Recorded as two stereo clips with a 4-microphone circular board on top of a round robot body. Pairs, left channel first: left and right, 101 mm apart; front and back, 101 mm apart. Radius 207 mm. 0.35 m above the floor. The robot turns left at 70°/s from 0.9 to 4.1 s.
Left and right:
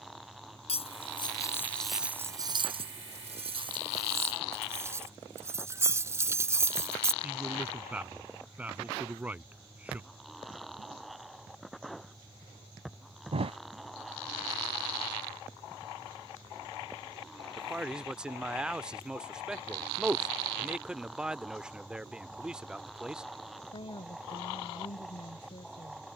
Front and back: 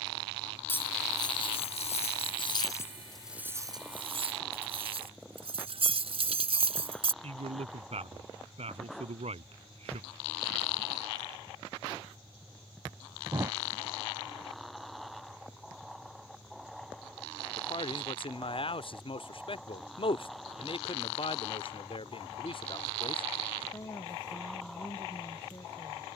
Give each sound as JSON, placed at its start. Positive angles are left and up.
{"t": 0.7, "sound": "cutlery clinking", "azimuth_deg": 70}
{"t": 7.2, "sound": "a man speaking", "azimuth_deg": -165}
{"t": 13.3, "sound": "a thud", "azimuth_deg": -120}
{"t": 17.6, "sound": "a man speaking", "azimuth_deg": -10}
{"t": 23.7, "sound": "a woman speaking", "azimuth_deg": 60}